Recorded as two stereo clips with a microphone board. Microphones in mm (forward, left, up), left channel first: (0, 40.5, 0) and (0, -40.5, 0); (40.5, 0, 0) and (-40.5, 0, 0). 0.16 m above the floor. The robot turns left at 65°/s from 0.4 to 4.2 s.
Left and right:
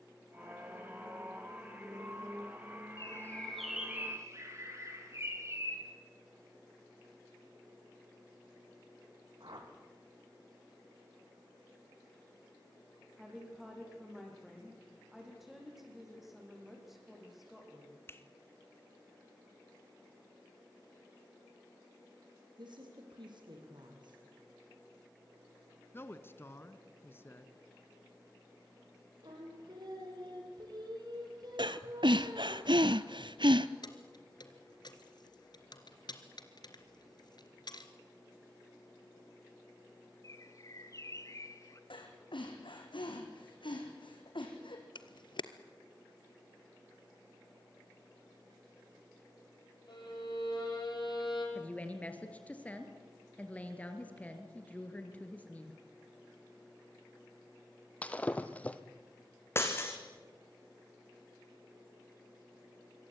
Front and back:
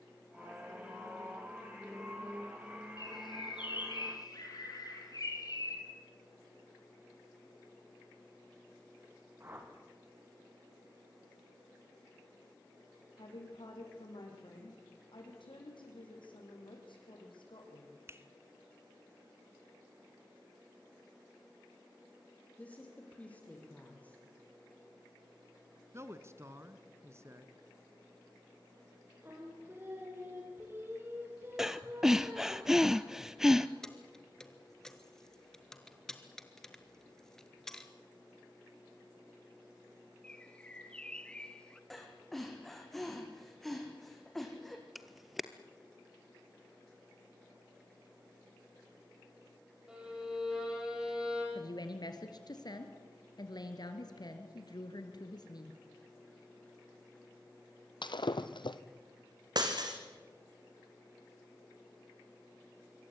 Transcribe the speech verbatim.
Having parted from my friend, I determined to do this on the notes for in Scotland. This is the priestly class. Know it, Star, he said. Have you any message to send? And laying down his pen, he drew her to his knee.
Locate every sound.
3.0 s a bird: 40° left, 3.5 m; by 5.8 s 35° right, 3.5 m
9.4 s a whoosh: 115° right, 4.5 m
13.2 s a woman speaking: 5° right, 7.5 m
18.1 s a finger snap: 135° left, 1.2 m
22.6 s a woman speaking: 70° right, 5.5 m
25.9 s a man speaking: 140° left, 1.6 m
29.2 s singing: 120° right, 4 m
31.6 s breathing: 95° right, 0.9 m
33.8 s keys jangling: 85° left, 1.9 m
40.2 s a bird: 75° left, 1.4 m
41.9 s breathing: 90° left, 4 m
45.0 s a camera shutter: 90° left, 1.2 m
49.9 s a violin: 100° left, 7.5 m
51.5 s a woman speaking: 20° left, 2.5 m
58.0 s breaking glass: 20° left, 1.3 m
59.5 s breaking glass: 150° left, 3 m